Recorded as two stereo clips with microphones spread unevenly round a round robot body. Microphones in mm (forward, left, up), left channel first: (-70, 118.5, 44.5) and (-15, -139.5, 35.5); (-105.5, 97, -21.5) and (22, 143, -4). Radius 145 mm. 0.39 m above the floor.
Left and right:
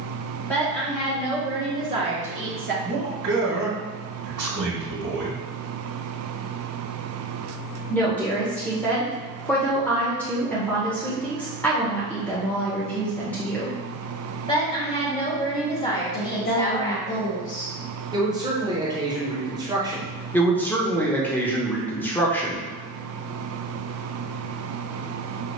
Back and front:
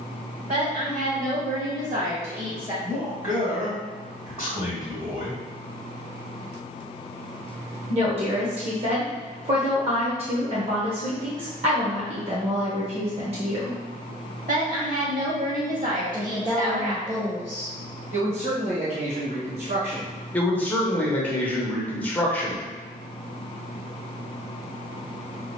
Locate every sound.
0.5 s a woman speaking: 20° left, 2 m; by 2.7 s 45° right, 1.4 m
2.8 s a man speaking: 40° right, 1.8 m
7.9 s a woman speaking: 20° left, 1.1 m
14.5 s a woman speaking: 30° left, 1.6 m
16.1 s a woman speaking: 100° left, 1.7 m
18.1 s a man speaking: 10° right, 1.1 m
20.3 s a man speaking: straight behind, 0.9 m